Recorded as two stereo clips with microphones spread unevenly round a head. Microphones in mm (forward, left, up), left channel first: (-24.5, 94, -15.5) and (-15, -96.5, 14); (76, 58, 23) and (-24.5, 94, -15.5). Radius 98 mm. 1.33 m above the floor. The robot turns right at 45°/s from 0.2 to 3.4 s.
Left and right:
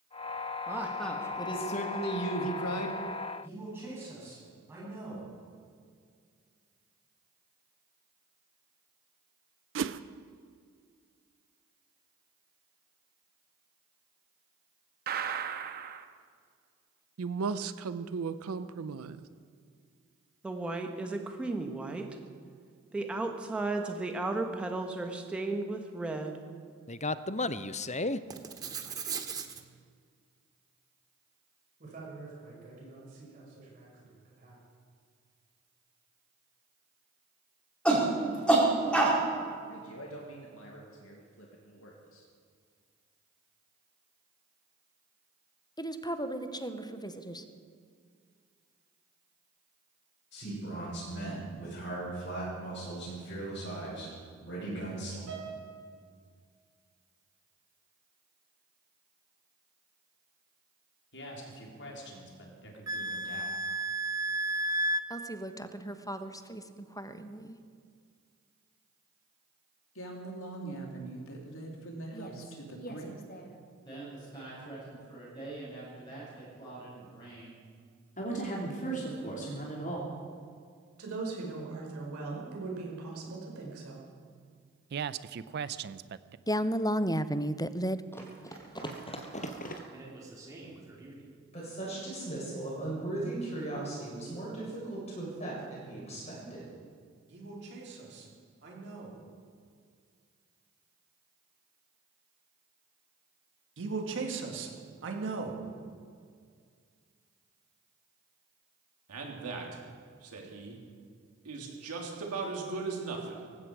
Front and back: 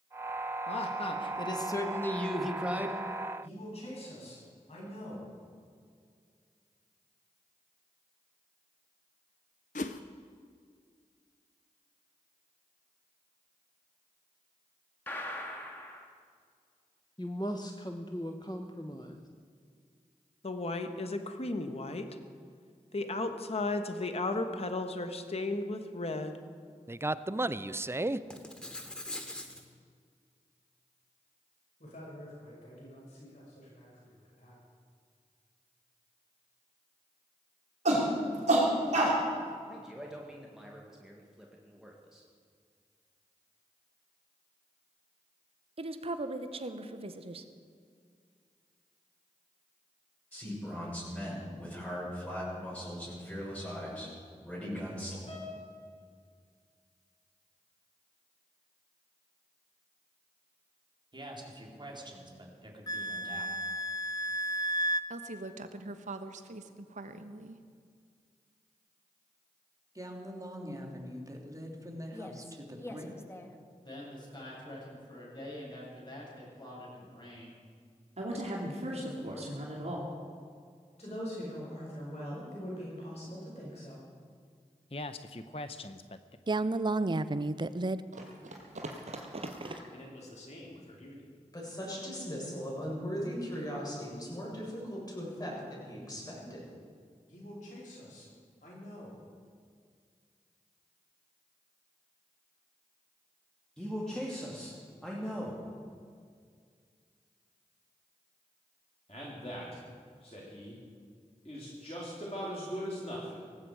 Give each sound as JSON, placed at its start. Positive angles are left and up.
{"t": 0.7, "sound": "a man speaking", "azimuth_deg": -15, "distance_m": 1.5}
{"t": 3.4, "sound": "a man speaking", "azimuth_deg": -10, "distance_m": 8.5}
{"t": 9.8, "sound": "a whoosh", "azimuth_deg": -55, "distance_m": 0.6}
{"t": 15.1, "sound": "a gunshot", "azimuth_deg": -80, "distance_m": 1.0}
{"t": 17.2, "sound": "a woman speaking", "azimuth_deg": -90, "distance_m": 0.8}
{"t": 20.4, "sound": "a woman speaking", "azimuth_deg": -5, "distance_m": 1.4}
{"t": 26.9, "sound": "a man speaking", "azimuth_deg": 120, "distance_m": 0.6}
{"t": 28.3, "sound": "writing", "azimuth_deg": -55, "distance_m": 1.0}
{"t": 31.8, "sound": "a man speaking", "azimuth_deg": -35, "distance_m": 6.5}
{"t": 37.9, "sound": "a shout", "azimuth_deg": 175, "distance_m": 5.0}
{"t": 39.7, "sound": "a man speaking", "azimuth_deg": 80, "distance_m": 1.8}
{"t": 45.8, "sound": "a woman speaking", "azimuth_deg": 160, "distance_m": 1.1}
{"t": 50.3, "sound": "a man speaking", "azimuth_deg": 55, "distance_m": 7.0}
{"t": 55.3, "sound": "a piano", "azimuth_deg": -75, "distance_m": 6.5}
{"t": 61.1, "sound": "a man speaking", "azimuth_deg": 115, "distance_m": 3.5}
{"t": 62.9, "sound": "a flute", "azimuth_deg": -30, "distance_m": 0.5}
{"t": 65.1, "sound": "a woman speaking", "azimuth_deg": 165, "distance_m": 1.1}
{"t": 70.0, "sound": "a woman speaking", "azimuth_deg": 100, "distance_m": 3.0}
{"t": 72.1, "sound": "a woman speaking", "azimuth_deg": 50, "distance_m": 2.5}
{"t": 73.8, "sound": "a man speaking", "azimuth_deg": 20, "distance_m": 8.5}
{"t": 78.2, "sound": "a woman speaking", "azimuth_deg": 140, "distance_m": 2.5}
{"t": 81.0, "sound": "a woman speaking", "azimuth_deg": -75, "distance_m": 5.0}
{"t": 84.9, "sound": "a man speaking", "azimuth_deg": -55, "distance_m": 0.6}
{"t": 86.5, "sound": "a woman speaking", "azimuth_deg": 155, "distance_m": 0.5}
{"t": 88.1, "sound": "running footsteps", "azimuth_deg": 175, "distance_m": 2.5}
{"t": 89.9, "sound": "a man speaking", "azimuth_deg": -15, "distance_m": 4.0}
{"t": 91.5, "sound": "a woman speaking", "azimuth_deg": 35, "distance_m": 7.5}
{"t": 97.3, "sound": "a man speaking", "azimuth_deg": -50, "distance_m": 4.0}
{"t": 103.8, "sound": "a man speaking", "azimuth_deg": -110, "distance_m": 2.5}
{"t": 109.1, "sound": "a man speaking", "azimuth_deg": -85, "distance_m": 3.5}